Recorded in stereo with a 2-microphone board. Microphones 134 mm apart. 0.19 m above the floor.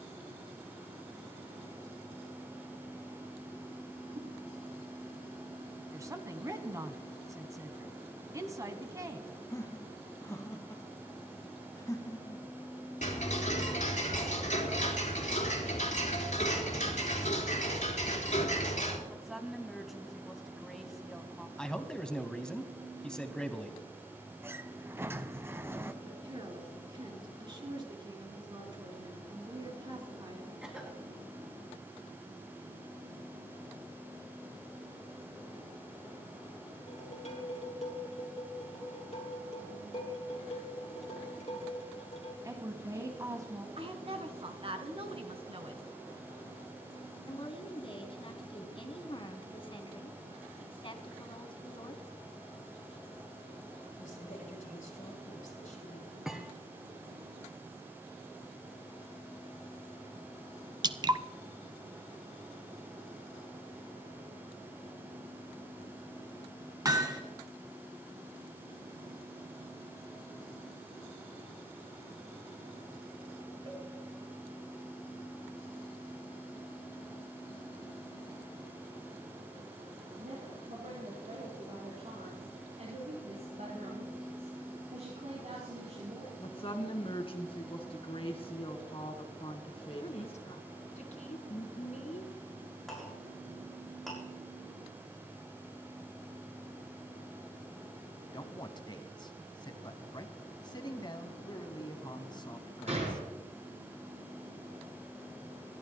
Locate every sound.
4.1 s a whoosh: 65° right (ahead or behind), 4 m
5.9 s a woman speaking: 25° right (ahead or behind), 1.2 m
9.5 s laughter: 25° left (ahead or behind), 1.1 m
13.0 s ticking: 65° left (ahead or behind), 3.5 m
19.1 s a woman speaking: centre (ahead or behind), 1.0 m
21.6 s a man speaking: 5° left (ahead or behind), 1.0 m
24.4 s a sliding door: 15° right (ahead or behind), 0.7 m
26.0 s a woman speaking: 35° right (ahead or behind), 3 m
30.6 s a cough: 5° right (ahead or behind), 3 m
36.9 s dishes clattering: 50° left (ahead or behind), 3.5 m
42.5 s a woman speaking: 25° right (ahead or behind), 1.7 m
43.8 s a woman speaking: 45° right (ahead or behind), 1.7 m
47.3 s a woman speaking: 40° left (ahead or behind), 1.5 m
54.0 s a woman speaking: 70° left (ahead or behind), 4 m
56.2 s a thud: centre (ahead or behind), 1.6 m
60.8 s dripping: 30° right (ahead or behind), 0.6 m
66.8 s hammering: 25° right (ahead or behind), 1.6 m
73.7 s a cowbell: 35° right (ahead or behind), 1.4 m
80.2 s a woman speaking: 65° right (ahead or behind), 5 m
86.4 s a woman speaking: 40° left (ahead or behind), 2.0 m
89.9 s a woman speaking: 55° left (ahead or behind), 2 m
92.9 s a clink: centre (ahead or behind), 6.5 m
98.3 s a man speaking: 35° left (ahead or behind), 1.1 m
102.9 s a gunshot: 55° right (ahead or behind), 6.5 m